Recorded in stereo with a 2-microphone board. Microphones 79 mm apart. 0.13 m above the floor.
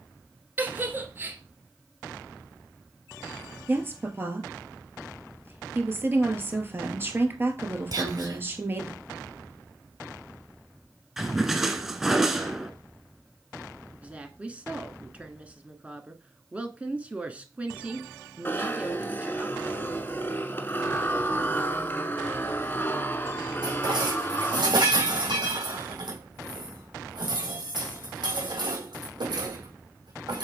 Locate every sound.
0.6 s a giggle: 25° right (ahead or behind), 1.3 m
3.7 s a woman speaking: 30° right (ahead or behind), 2 m
7.9 s whispering: 55° right (ahead or behind), 2.5 m
11.2 s a splash: 5° right (ahead or behind), 1.1 m
13.9 s a woman speaking: 20° right (ahead or behind), 1.3 m
18.4 s a zipper: 30° left (ahead or behind), 0.9 m
23.6 s dishes clattering: 70° right (ahead or behind), 4 m